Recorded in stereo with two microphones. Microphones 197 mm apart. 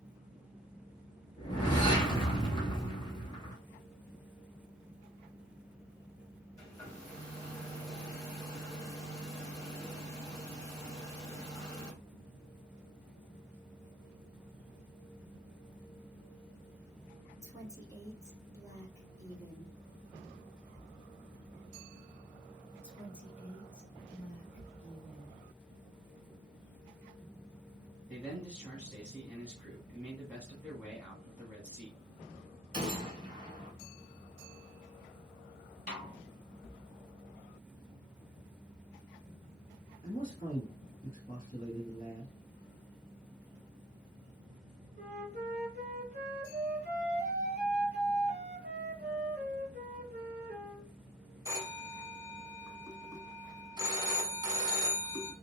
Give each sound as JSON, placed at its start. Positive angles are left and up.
{"t": 1.4, "sound": "a whoosh", "side_deg": 25, "distance_m": 1.4}
{"t": 6.6, "sound": "a hair dryer", "side_deg": 15, "distance_m": 2.0}
{"t": 17.4, "sound": "a woman speaking", "side_deg": 15, "distance_m": 1.7}
{"t": 22.8, "sound": "a woman speaking", "side_deg": 25, "distance_m": 1.9}
{"t": 28.1, "sound": "a man speaking", "side_deg": -5, "distance_m": 1.2}
{"t": 32.7, "sound": "a gunshot", "side_deg": -25, "distance_m": 1.1}
{"t": 35.9, "sound": "a snare drum", "side_deg": 45, "distance_m": 1.7}
{"t": 40.0, "sound": "a man speaking", "side_deg": 45, "distance_m": 1.7}
{"t": 45.0, "sound": "a flute", "side_deg": -55, "distance_m": 0.7}
{"t": 51.5, "sound": "a phone ringing", "side_deg": -20, "distance_m": 0.7}